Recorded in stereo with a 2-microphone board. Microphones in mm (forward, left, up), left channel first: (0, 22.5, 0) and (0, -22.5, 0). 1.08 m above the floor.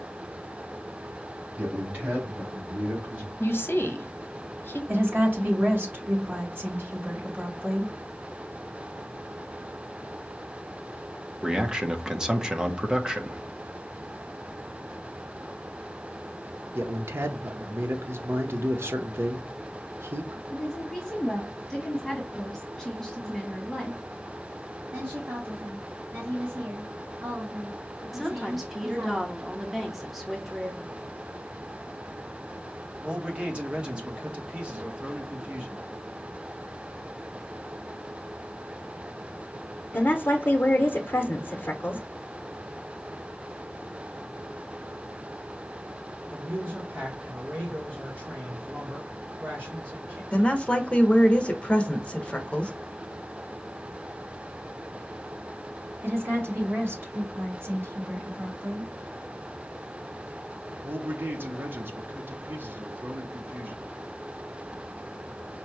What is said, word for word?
Yeah, we can't have vehicles. You see. He it has got to be risked, replied Saint Hubert abruptly. Reaction of consumption on production. Yet when Tad made up his mind to do a certain thing, he... It is increasing well. Dickens had, of course, changed his manner of life. Then she thought of him, that he was here, all of him. Sometimes Peter dawdled on the banks of Swift River. Whole brigades and regiments were cut to pieces or thrown in confusion. Then that's likely where it is at present, said Freckles. The mules are packed and the wagons are trained, lumber, rations, and camp. Then that's likely where it is at present, said Freckles. It has got to be risked, replied Saint Hubert abruptly. Whole brigades and regiments were cut to pieces or thrown in confusion.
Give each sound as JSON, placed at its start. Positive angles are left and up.
{"t": 1.6, "sound": "a man speaking", "side_deg": -35, "distance_m": 2.0}
{"t": 3.4, "sound": "a woman speaking", "side_deg": 65, "distance_m": 1.0}
{"t": 4.9, "sound": "a woman speaking", "side_deg": -55, "distance_m": 3.0}
{"t": 11.4, "sound": "a man speaking", "side_deg": -20, "distance_m": 0.8}
{"t": 16.8, "sound": "a man speaking", "side_deg": -75, "distance_m": 0.9}
{"t": 20.5, "sound": "a woman speaking", "side_deg": 0, "distance_m": 1.3}
{"t": 24.9, "sound": "a woman speaking", "side_deg": -50, "distance_m": 1.7}
{"t": 28.1, "sound": "a woman speaking", "side_deg": -5, "distance_m": 1.0}
{"t": 33.0, "sound": "a man speaking", "side_deg": -30, "distance_m": 1.2}
{"t": 39.9, "sound": "a woman speaking", "side_deg": 45, "distance_m": 0.9}
{"t": 46.3, "sound": "a man speaking", "side_deg": -60, "distance_m": 1.3}
{"t": 50.3, "sound": "a woman speaking", "side_deg": 25, "distance_m": 0.8}
{"t": 56.0, "sound": "a woman speaking", "side_deg": -70, "distance_m": 2.0}
{"t": 60.8, "sound": "a man speaking", "side_deg": -60, "distance_m": 0.8}